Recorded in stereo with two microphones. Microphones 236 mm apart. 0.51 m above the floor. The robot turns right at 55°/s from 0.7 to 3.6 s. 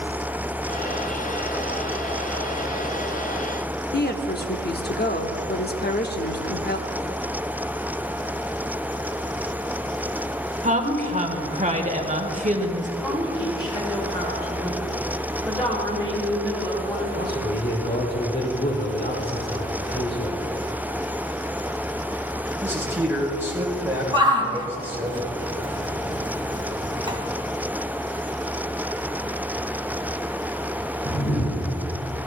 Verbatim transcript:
He at first refused to go, but his parishioners compelled him. Come, come, cried Emma, feeling his comedy each had no power to move. Madame remained in the middle of one of those Missus Teeter slipped back. Wow!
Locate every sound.
3.9 s a woman speaking: 45° left (ahead or behind), 0.9 m
10.6 s a woman speaking: 30° right (ahead or behind), 1.5 m
13.0 s a woman speaking: 20° left (ahead or behind), 5 m
17.2 s a man speaking: 45° left (ahead or behind), 1.8 m
22.6 s a man speaking: 10° right (ahead or behind), 2.5 m
24.1 s a shout: 20° right (ahead or behind), 3.5 m
31.1 s a whoosh: 70° left (ahead or behind), 3 m